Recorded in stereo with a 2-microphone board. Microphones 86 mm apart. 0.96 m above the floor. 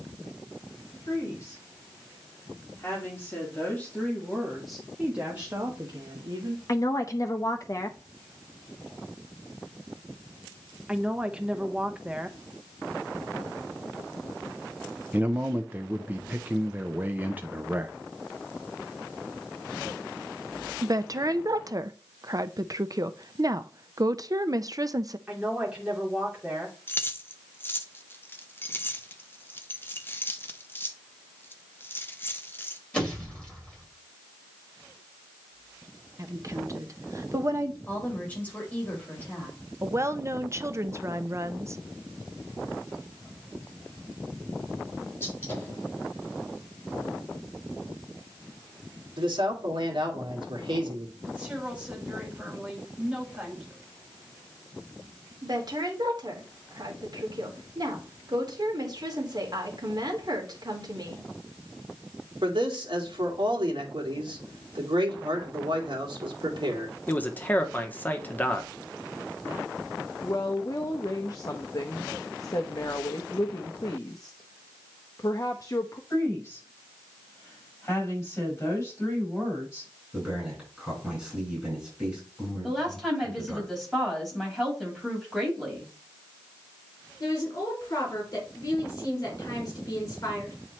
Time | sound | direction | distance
1.1 | a woman speaking | 45° left (ahead or behind) | 3.5 m
6.7 | a woman speaking | 40° left (ahead or behind) | 0.7 m
10.9 | a woman speaking | 15° right (ahead or behind) | 0.7 m
15.1 | a man speaking | 20° right (ahead or behind) | 0.5 m
20.8 | a woman speaking | 45° right (ahead or behind) | 0.5 m
25.3 | a woman speaking | 10° right (ahead or behind) | 3 m
26.9 | keys jangling | 25° left (ahead or behind) | 0.6 m
32.9 | a pop | 15° left (ahead or behind) | 4.5 m
36.2 | a woman speaking | 40° right (ahead or behind) | 1.0 m
37.9 | a woman speaking | 20° left (ahead or behind) | 3.5 m
39.8 | a woman speaking | 35° right (ahead or behind) | 0.5 m
45.2 | a gunshot | 30° left (ahead or behind) | 3.5 m
49.2 | a man speaking | 70° right (ahead or behind) | 2 m
51.2 | a woman speaking | 15° right (ahead or behind) | 4 m
55.4 | a woman speaking | 55° right (ahead or behind) | 2.5 m
62.4 | a man speaking | 70° right (ahead or behind) | 2.5 m
67.1 | a man speaking | 20° left (ahead or behind) | 1.0 m
70.2 | a woman speaking | 45° left (ahead or behind) | 0.7 m
76.1 | a woman speaking | 30° left (ahead or behind) | 5 m
80.1 | a man speaking | 5° right (ahead or behind) | 5 m
82.6 | a woman speaking | centre (ahead or behind) | 4.5 m
87.2 | a woman speaking | 45° left (ahead or behind) | 3 m